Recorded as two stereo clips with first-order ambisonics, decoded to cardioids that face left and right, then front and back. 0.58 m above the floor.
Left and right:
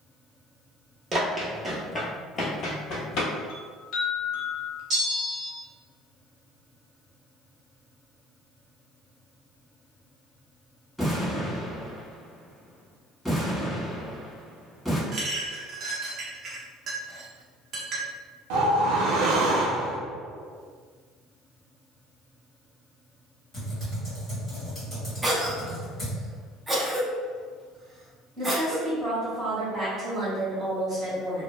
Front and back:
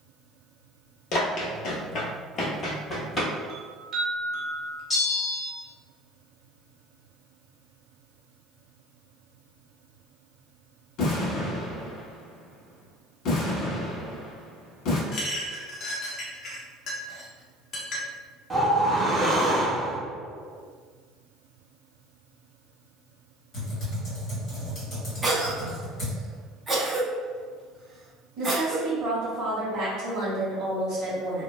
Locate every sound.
1.1 s running footsteps: 25° right, 0.8 m; by 3.3 s 65° left, 1.1 m
3.5 s a chime: 130° left, 0.6 m
4.9 s a bell: 45° right, 0.9 m
11.0 s an explosion: straight ahead, 0.7 m
15.1 s a clink: 35° right, 0.5 m
18.5 s a whoosh: 95° right, 0.6 m
23.5 s typing on a keyboard: 25° left, 1.4 m
25.2 s a cough: 150° right, 0.6 m
28.4 s a woman speaking: 160° right, 1.1 m